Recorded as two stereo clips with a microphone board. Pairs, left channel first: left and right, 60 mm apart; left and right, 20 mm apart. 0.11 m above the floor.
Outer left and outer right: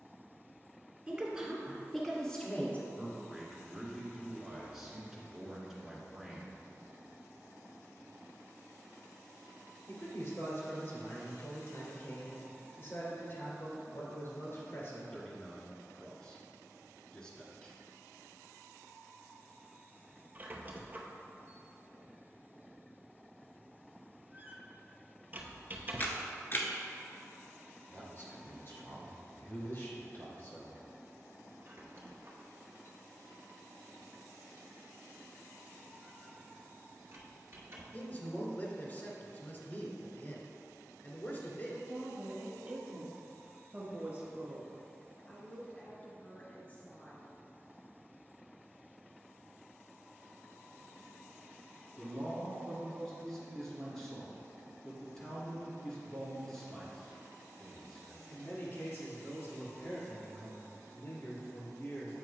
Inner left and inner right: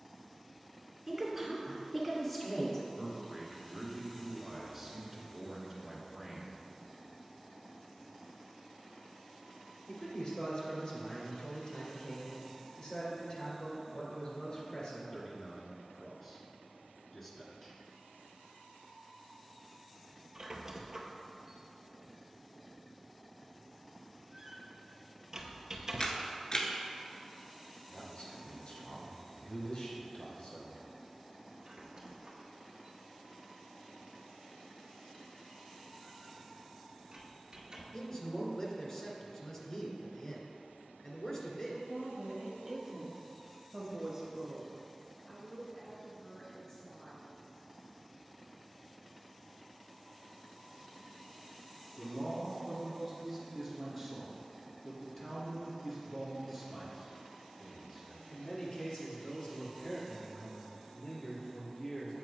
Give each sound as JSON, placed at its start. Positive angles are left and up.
{"t": 1.1, "sound": "a woman speaking", "side_deg": -25, "distance_m": 1.2}
{"t": 3.0, "sound": "a man speaking", "side_deg": -10, "distance_m": 1.5}
{"t": 9.9, "sound": "a man speaking", "side_deg": 45, "distance_m": 1.7}
{"t": 15.1, "sound": "a man speaking", "side_deg": 10, "distance_m": 1.2}
{"t": 20.4, "sound": "a squeak", "side_deg": -35, "distance_m": 0.7}
{"t": 26.0, "sound": "a camera shutter", "side_deg": 40, "distance_m": 0.7}
{"t": 27.9, "sound": "a man speaking", "side_deg": 40, "distance_m": 1.8}
{"t": 31.6, "sound": "a squeak", "side_deg": -50, "distance_m": 1.0}
{"t": 37.9, "sound": "a man speaking", "side_deg": 30, "distance_m": 1.2}
{"t": 41.9, "sound": "a woman speaking", "side_deg": -30, "distance_m": 1.3}
{"t": 45.3, "sound": "a woman speaking", "side_deg": 25, "distance_m": 1.6}
{"t": 52.0, "sound": "a man speaking", "side_deg": 5, "distance_m": 1.8}
{"t": 58.3, "sound": "a man speaking", "side_deg": 35, "distance_m": 2.0}